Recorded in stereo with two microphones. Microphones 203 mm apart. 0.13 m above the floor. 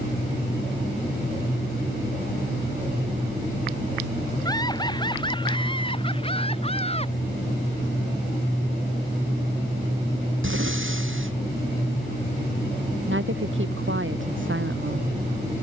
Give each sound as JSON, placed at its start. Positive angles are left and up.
{"t": 4.5, "sound": "laughter", "side_deg": 20}
{"t": 10.4, "sound": "breathing", "side_deg": -80}
{"t": 13.1, "sound": "a woman speaking", "side_deg": -75}